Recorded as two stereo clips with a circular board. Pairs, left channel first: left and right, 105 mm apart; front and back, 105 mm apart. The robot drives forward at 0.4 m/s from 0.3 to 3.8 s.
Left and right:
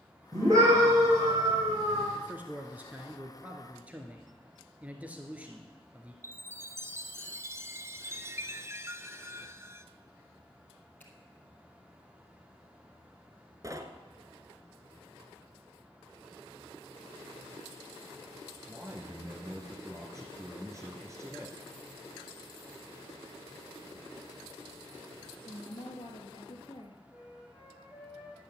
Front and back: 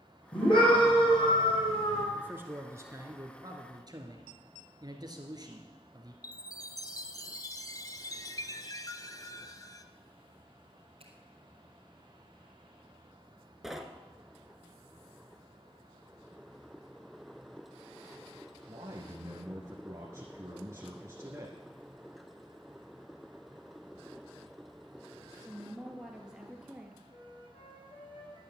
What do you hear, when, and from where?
0.3 s a scream: 35° right, 5 m; by 2.0 s 40° right, 4.5 m
2.1 s a man speaking: 135° right, 1.2 m; by 6.1 s 160° right, 1.6 m
6.2 s a chime: 35° right, 0.7 m
11.0 s a finger snap: 165° left, 2.5 m
13.6 s knocking: 95° right, 0.9 m
18.7 s a man speaking: 135° right, 1.6 m
25.4 s a woman speaking: 100° left, 2 m
27.1 s a flute: 5° left, 4.5 m